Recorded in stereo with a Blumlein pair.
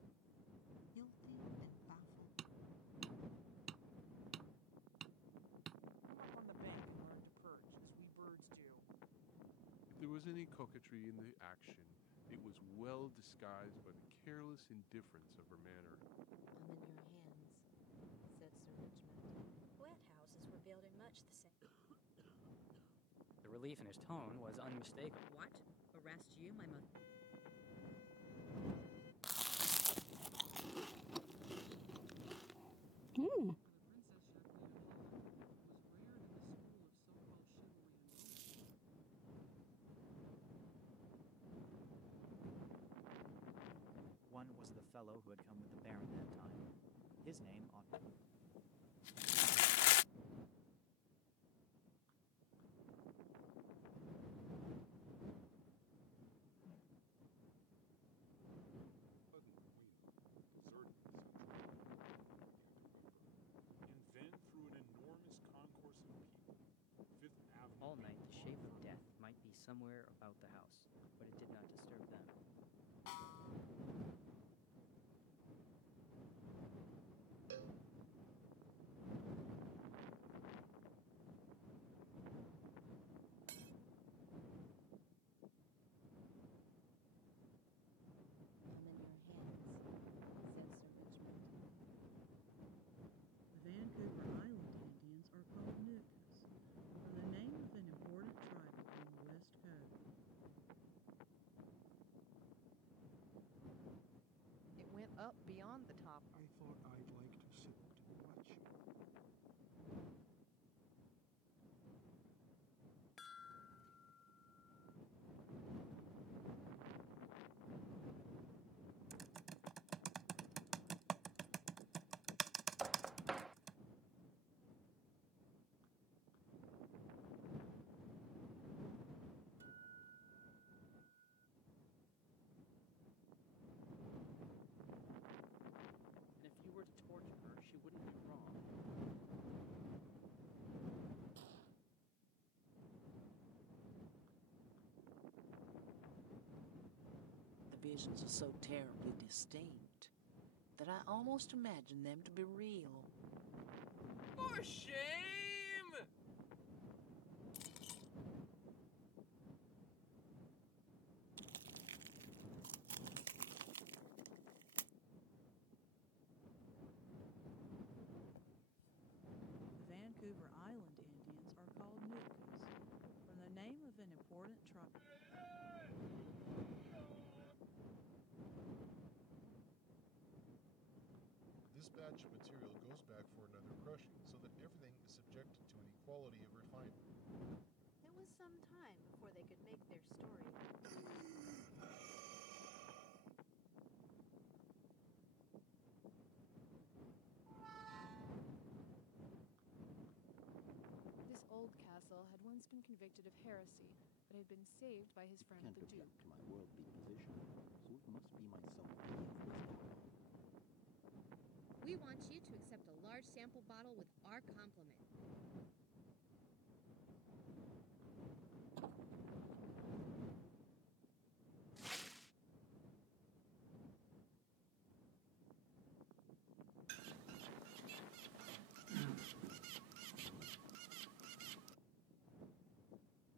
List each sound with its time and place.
0.9 s a woman speaking: 60° left
2.4 s hammering: 25° right
6.1 s a woman speaking: 70° right
9.9 s a man speaking: 40° left
16.5 s a woman speaking: 35° left
19.8 s a woman speaking: 25° right
21.6 s a cough: 25° right
23.4 s a man speaking: 5° left
25.3 s a woman speaking: 25° left
26.9 s a violin: 60° left
29.2 s chewing: straight ahead
33.7 s a woman speaking: 50° right
38.1 s a dropped coin: 40° right
44.3 s a man speaking: 15° right
47.9 s crumpling: 50° left
56.3 s a whoosh: 25° left
59.3 s a man speaking: 65° right
63.9 s a man speaking: 45° right
67.8 s a man speaking: 50° left
73.1 s a snare drum: 45° left
77.5 s a cowbell: 60° right
83.5 s breaking glass: 55° right
88.7 s a woman speaking: 60° right
93.5 s a woman speaking: 45° right
104.8 s a woman speaking: 30° right
106.3 s a man speaking: 45° right
113.2 s a chime: 20° left
119.1 s typing on a keyboard: 20° right
122.8 s knocking: 10° right
129.6 s a guitar: 65° right
136.4 s a man speaking: 45° left
141.4 s a gunshot: 55° right
147.7 s a woman speaking: 55° right
154.4 s a shout: 20° left
157.5 s a clink: 35° left
161.4 s crushing: 65° right
168.3 s a finger snap: 65° left
169.8 s a woman speaking: 5° left
175.0 s singing: 15° right
181.7 s a man speaking: 25° right
188.0 s a woman speaking: 10° left
190.8 s breathing: 45° right
197.5 s a squeak: 25° right
201.3 s a woman speaking: 55° left
205.4 s a man speaking: 40° left
211.8 s a woman speaking: 30° right
218.8 s a sliding door: 55° right
221.8 s a whoosh: straight ahead
226.9 s a bird: 45° right